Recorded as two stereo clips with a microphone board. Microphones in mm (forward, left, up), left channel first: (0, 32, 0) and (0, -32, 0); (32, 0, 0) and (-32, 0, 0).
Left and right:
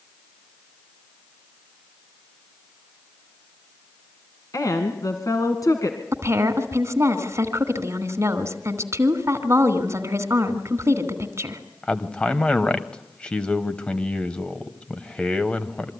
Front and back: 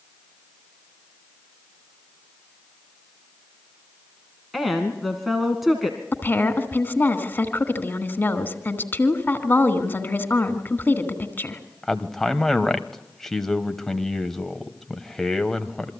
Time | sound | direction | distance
4.5 | a woman speaking | 90° left | 1.9 m
6.1 | a woman speaking | 55° right | 1.8 m
11.8 | a man speaking | 70° left | 0.9 m